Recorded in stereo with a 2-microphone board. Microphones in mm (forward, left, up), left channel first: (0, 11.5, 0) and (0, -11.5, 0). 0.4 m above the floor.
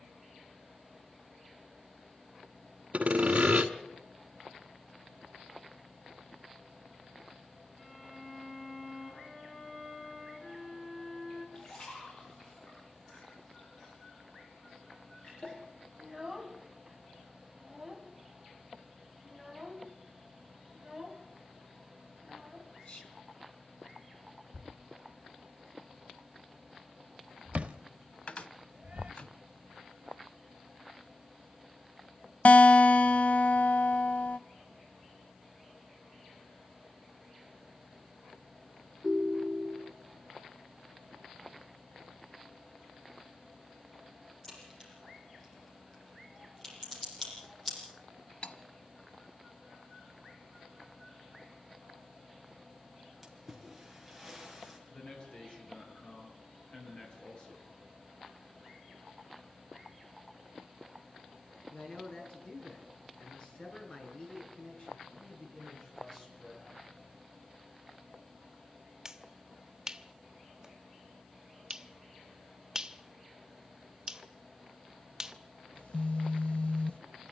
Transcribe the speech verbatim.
The next day she did not come, and the next also. And I know that to do that, I must sever my immediate connection. Read the image plus spread.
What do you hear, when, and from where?
2.9 s sawing: 70° right (ahead or behind), 1.5 m
7.8 s a violin: 25° left (ahead or behind), 6.5 m
11.6 s a splash: 50° left (ahead or behind), 9.5 m
16.0 s a child speaking: 10° right (ahead or behind), 2 m
22.9 s whispering: 50° left (ahead or behind), 5 m
24.5 s a thud: 60° right (ahead or behind), 0.8 m
28.3 s a cupboard door: 60° left (ahead or behind), 1.0 m
32.5 s a guitar: 75° left (ahead or behind), 0.6 m
39.0 s a ringtone: 20° right (ahead or behind), 2.5 m
44.4 s a crack: 20° left (ahead or behind), 10 m
48.4 s cutlery clinking: 40° left (ahead or behind), 1.4 m
53.2 s a splash: centre (ahead or behind), 4.5 m
54.9 s a man speaking: 45° left (ahead or behind), 8 m
61.7 s a man speaking: 50° left (ahead or behind), 5.5 m
65.1 s a man speaking: 30° left (ahead or behind), 6.5 m
69.0 s a finger snap: 25° right (ahead or behind), 1.3 m
75.8 s a phone buzzing: 60° left (ahead or behind), 0.9 m